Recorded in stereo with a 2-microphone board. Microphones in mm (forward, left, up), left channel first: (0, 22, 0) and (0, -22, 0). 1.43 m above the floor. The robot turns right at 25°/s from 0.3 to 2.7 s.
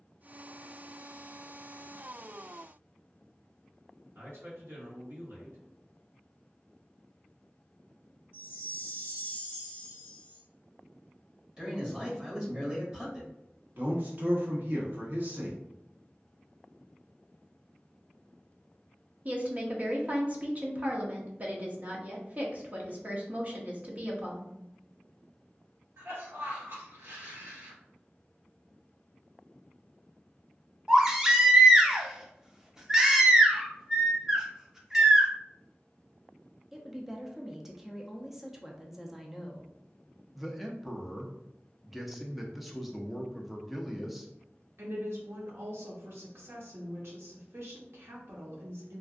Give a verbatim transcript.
I expect dinner will be late. During his life, I was merely a puppet. Don't stir from here for his sake. He is to make a very fine speech in Parliament, but it is not yet fixed what his first motion is to be upon. It would be better for me to carry only such weapons as I know. The Emperor, guessing that this was the work of Vergilius, and it is one also for success in which a sufficient capital is in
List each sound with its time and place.
4.2 s a man speaking: 65° right (ahead or behind), 1.8 m
8.3 s a chime: 30° right (ahead or behind), 1.8 m
11.6 s a man speaking: 20° right (ahead or behind), 1.5 m
13.8 s a man speaking: 45° right (ahead or behind), 1.1 m
19.2 s a woman speaking: 35° right (ahead or behind), 0.7 m
26.0 s a cough: 75° right (ahead or behind), 1.1 m
30.9 s a baby crying: 10° right (ahead or behind), 0.5 m
36.7 s a woman speaking: 10° right (ahead or behind), 0.6 m
40.4 s a man speaking: centre (ahead or behind), 0.6 m
44.8 s a woman speaking: 65° right (ahead or behind), 1.1 m